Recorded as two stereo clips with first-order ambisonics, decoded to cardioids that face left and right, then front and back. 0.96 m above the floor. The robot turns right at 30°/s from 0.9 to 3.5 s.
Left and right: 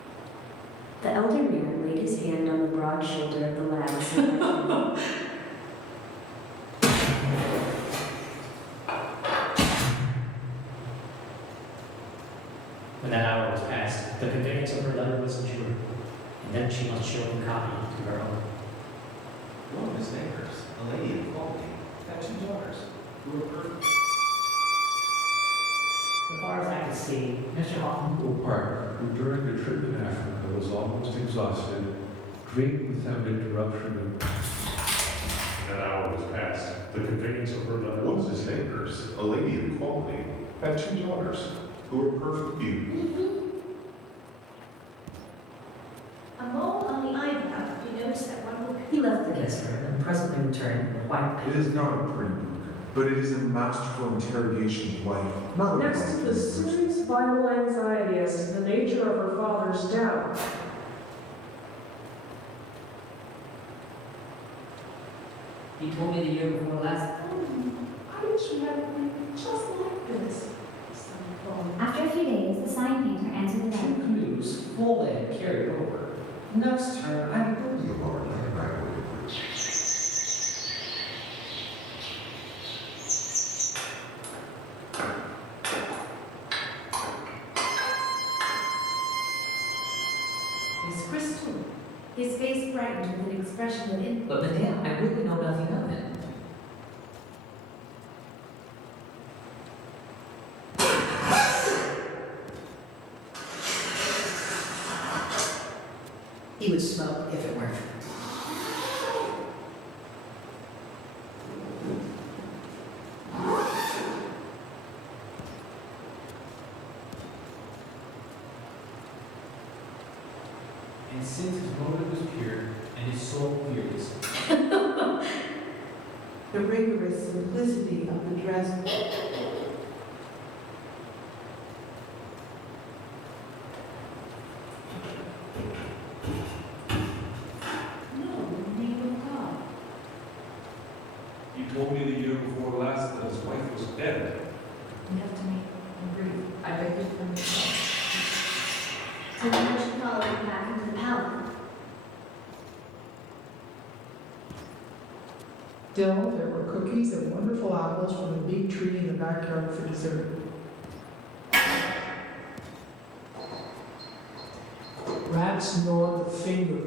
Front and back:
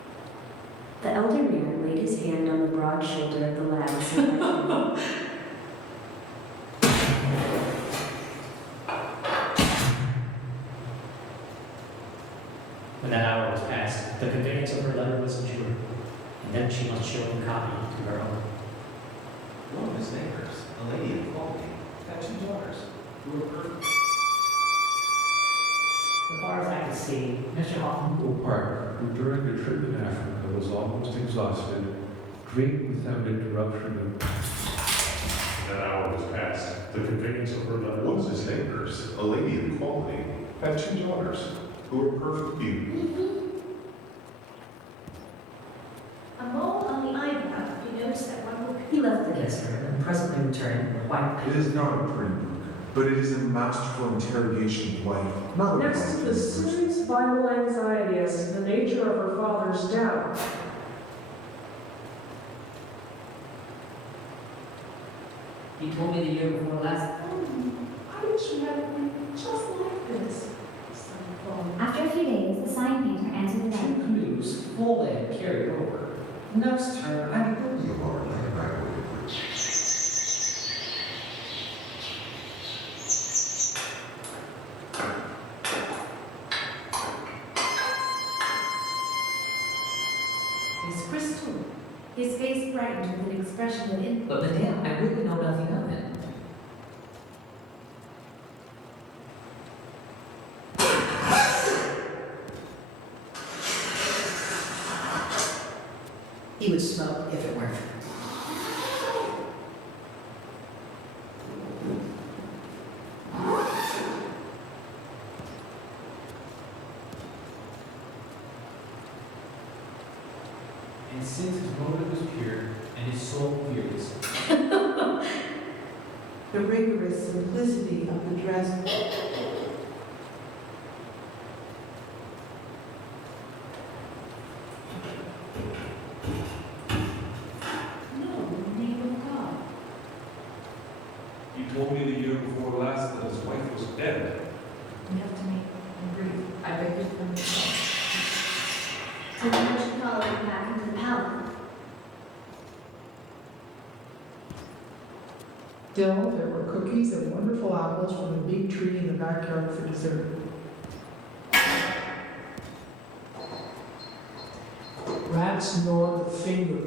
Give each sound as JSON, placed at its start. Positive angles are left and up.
{"t": 1.0, "sound": "a woman speaking", "azimuth_deg": 105, "distance_m": 0.5}
{"t": 3.9, "sound": "a giggle", "azimuth_deg": -105, "distance_m": 0.5}
{"t": 6.8, "sound": "a splash", "azimuth_deg": 20, "distance_m": 0.7}
{"t": 8.9, "sound": "dishes clattering", "azimuth_deg": 75, "distance_m": 0.6}
{"t": 13.0, "sound": "a man speaking", "azimuth_deg": -160, "distance_m": 0.7}
{"t": 19.7, "sound": "a man speaking", "azimuth_deg": -5, "distance_m": 1.6}
{"t": 23.8, "sound": "a violin", "azimuth_deg": 90, "distance_m": 1.0}
{"t": 26.3, "sound": "a man speaking", "azimuth_deg": 15, "distance_m": 1.6}
{"t": 28.0, "sound": "a man speaking", "azimuth_deg": 140, "distance_m": 0.7}
{"t": 34.2, "sound": "tearing paper", "azimuth_deg": 135, "distance_m": 0.8}
{"t": 35.5, "sound": "a man speaking", "azimuth_deg": -5, "distance_m": 1.3}
{"t": 38.0, "sound": "a man speaking", "azimuth_deg": -20, "distance_m": 1.1}
{"t": 42.9, "sound": "a child speaking", "azimuth_deg": 100, "distance_m": 0.6}
{"t": 46.4, "sound": "a woman speaking", "azimuth_deg": 0, "distance_m": 1.5}
{"t": 48.9, "sound": "a man speaking", "azimuth_deg": 20, "distance_m": 1.4}
{"t": 51.4, "sound": "a man speaking", "azimuth_deg": -175, "distance_m": 0.6}
{"t": 55.8, "sound": "a woman speaking", "azimuth_deg": 40, "distance_m": 0.6}
{"t": 60.3, "sound": "a whoosh", "azimuth_deg": 15, "distance_m": 1.4}
{"t": 65.8, "sound": "a man speaking", "azimuth_deg": 35, "distance_m": 1.8}
{"t": 67.2, "sound": "a woman speaking", "azimuth_deg": 110, "distance_m": 0.8}
{"t": 71.8, "sound": "a woman speaking", "azimuth_deg": 175, "distance_m": 1.1}
{"t": 73.7, "sound": "a man speaking", "azimuth_deg": 140, "distance_m": 1.4}
{"t": 77.6, "sound": "a man speaking", "azimuth_deg": 120, "distance_m": 1.1}
{"t": 79.3, "sound": "a bird", "azimuth_deg": 55, "distance_m": 0.6}
{"t": 83.8, "sound": "chopping", "azimuth_deg": -125, "distance_m": 0.7}
{"t": 87.5, "sound": "a violin", "azimuth_deg": -50, "distance_m": 0.8}
{"t": 90.8, "sound": "a woman speaking", "azimuth_deg": 155, "distance_m": 0.7}
{"t": 94.3, "sound": "a man speaking", "azimuth_deg": 35, "distance_m": 1.3}
{"t": 100.8, "sound": "a zipper", "azimuth_deg": -5, "distance_m": 0.6}
{"t": 106.6, "sound": "a man speaking", "azimuth_deg": 165, "distance_m": 0.8}
{"t": 108.0, "sound": "a zipper", "azimuth_deg": -160, "distance_m": 0.6}
{"t": 121.1, "sound": "a man speaking", "azimuth_deg": 25, "distance_m": 1.6}
{"t": 124.2, "sound": "a giggle", "azimuth_deg": 35, "distance_m": 1.6}
{"t": 126.5, "sound": "a woman speaking", "azimuth_deg": -150, "distance_m": 0.8}
{"t": 128.8, "sound": "laughter", "azimuth_deg": 35, "distance_m": 1.2}
{"t": 133.7, "sound": "a squeak", "azimuth_deg": -145, "distance_m": 0.9}
{"t": 138.1, "sound": "a woman speaking", "azimuth_deg": -170, "distance_m": 1.0}
{"t": 141.5, "sound": "a man speaking", "azimuth_deg": -15, "distance_m": 0.7}
{"t": 145.1, "sound": "a woman speaking", "azimuth_deg": 25, "distance_m": 1.6}
{"t": 147.4, "sound": "a running tap", "azimuth_deg": 105, "distance_m": 0.9}
{"t": 149.4, "sound": "a woman speaking", "azimuth_deg": 35, "distance_m": 1.7}
{"t": 155.9, "sound": "a woman speaking", "azimuth_deg": 170, "distance_m": 0.6}
{"t": 161.5, "sound": "writing", "azimuth_deg": -35, "distance_m": 1.2}
{"t": 163.3, "sound": "keys jangling", "azimuth_deg": -5, "distance_m": 1.5}
{"t": 165.3, "sound": "a woman speaking", "azimuth_deg": 70, "distance_m": 1.1}